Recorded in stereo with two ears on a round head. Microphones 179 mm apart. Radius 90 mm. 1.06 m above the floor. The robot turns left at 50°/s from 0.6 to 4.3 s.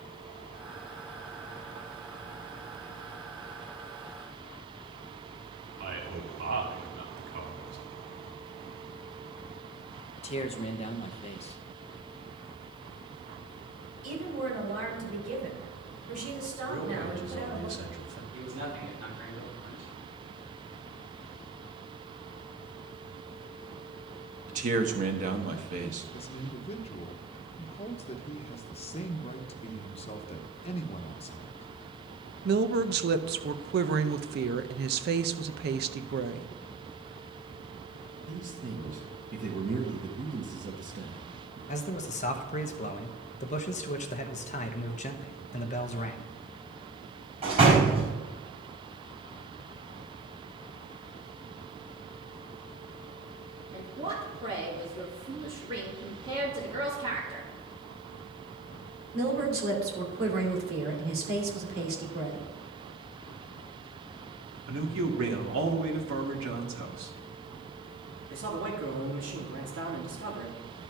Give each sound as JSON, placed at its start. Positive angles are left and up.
{"t": 5.8, "sound": "a man speaking", "side_deg": -55, "distance_m": 2.0}
{"t": 10.2, "sound": "a man speaking", "side_deg": 35, "distance_m": 0.9}
{"t": 14.0, "sound": "a woman speaking", "side_deg": -45, "distance_m": 4.0}
{"t": 16.7, "sound": "a man speaking", "side_deg": -65, "distance_m": 2.5}
{"t": 18.3, "sound": "a man speaking", "side_deg": -40, "distance_m": 4.5}
{"t": 24.5, "sound": "a man speaking", "side_deg": -45, "distance_m": 1.3}
{"t": 26.1, "sound": "a man speaking", "side_deg": 35, "distance_m": 0.9}
{"t": 32.5, "sound": "a woman speaking", "side_deg": -55, "distance_m": 0.7}
{"t": 38.3, "sound": "a man speaking", "side_deg": -45, "distance_m": 1.4}
{"t": 41.7, "sound": "a man speaking", "side_deg": 40, "distance_m": 0.9}
{"t": 47.4, "sound": "a door slam", "side_deg": -35, "distance_m": 4.5}
{"t": 53.7, "sound": "a woman speaking", "side_deg": -30, "distance_m": 1.8}
{"t": 59.1, "sound": "a woman speaking", "side_deg": -55, "distance_m": 2.5}
{"t": 64.7, "sound": "a man speaking", "side_deg": -80, "distance_m": 2.0}
{"t": 68.3, "sound": "a man speaking", "side_deg": -80, "distance_m": 2.5}